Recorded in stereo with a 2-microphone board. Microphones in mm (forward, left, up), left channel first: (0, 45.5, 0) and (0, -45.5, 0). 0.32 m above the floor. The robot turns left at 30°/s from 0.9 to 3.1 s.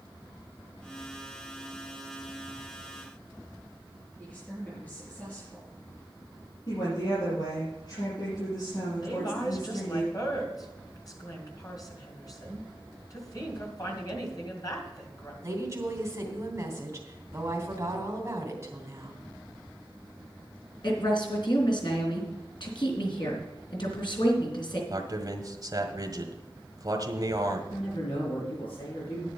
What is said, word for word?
The experiment was successful. He went the other way, tramping through the snow towards the eyes just like birds, exclaimed Parson Henderson. To think of finding anything in that thing, grunted. Lady Julia sent you a message, though I forgot all about it till now. It rests with you, Miss Naomi, to keep me here and to persuade me to say. Doctor Vince sat rigid, clutching the arm. I never know what you will say or do.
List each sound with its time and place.
4.2 s a woman speaking: 15° left (ahead or behind), 6 m
6.7 s a woman speaking: 50° left (ahead or behind), 6 m
9.0 s a woman speaking: 45° left (ahead or behind), 2 m
15.4 s a woman speaking: 30° right (ahead or behind), 3 m
20.8 s a woman speaking: 60° left (ahead or behind), 3.5 m
24.9 s a man speaking: 45° right (ahead or behind), 1.6 m
27.7 s a man speaking: 75° left (ahead or behind), 6 m